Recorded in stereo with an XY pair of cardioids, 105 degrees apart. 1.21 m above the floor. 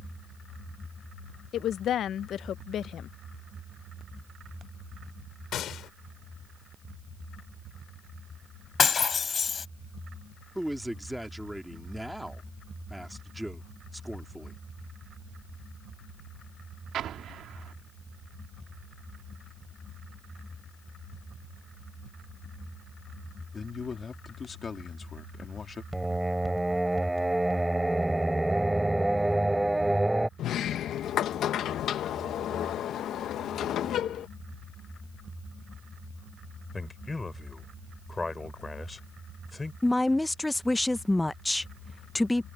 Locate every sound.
1.5 s a woman speaking: 60° left
5.5 s a gunshot: 70° left
8.8 s breaking glass: 40° left
10.6 s a man speaking: 5° right
16.9 s an explosion: 70° right
23.5 s a man speaking: 35° left
25.9 s singing: 10° right
30.4 s a sliding door: 70° left
36.7 s a man speaking: 20° left
39.8 s a woman speaking: 10° left